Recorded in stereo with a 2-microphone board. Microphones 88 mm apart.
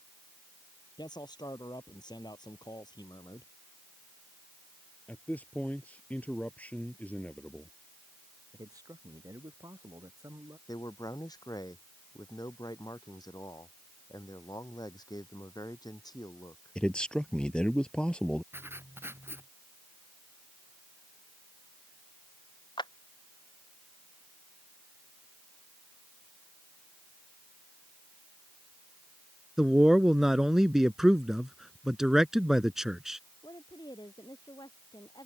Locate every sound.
1.0 s a man speaking: 55° left (ahead or behind)
5.1 s a man speaking: 15° left (ahead or behind)
8.5 s a man speaking: 45° right (ahead or behind)
10.7 s a man speaking: 50° left (ahead or behind)
16.8 s a man speaking: 10° left (ahead or behind)
18.5 s writing: 25° right (ahead or behind)
22.8 s a clap: 60° left (ahead or behind)
29.6 s a man speaking: 5° right (ahead or behind)
33.4 s a woman speaking: 55° left (ahead or behind)